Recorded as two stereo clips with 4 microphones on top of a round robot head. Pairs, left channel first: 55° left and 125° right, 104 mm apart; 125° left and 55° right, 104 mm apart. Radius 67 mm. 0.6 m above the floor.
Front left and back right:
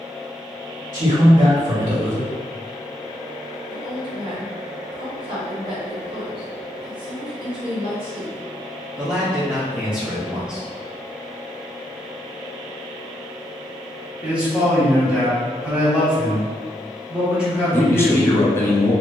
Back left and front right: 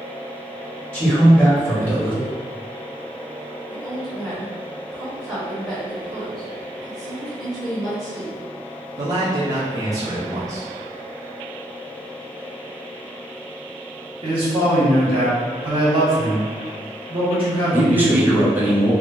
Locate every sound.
0.9 s a man speaking: 160° right, 1.9 m
3.7 s a woman speaking: 150° right, 1.7 m
9.0 s a man speaking: 50° right, 0.8 m
14.2 s a man speaking: 45° right, 1.8 m
17.7 s a man speaking: 5° left, 0.9 m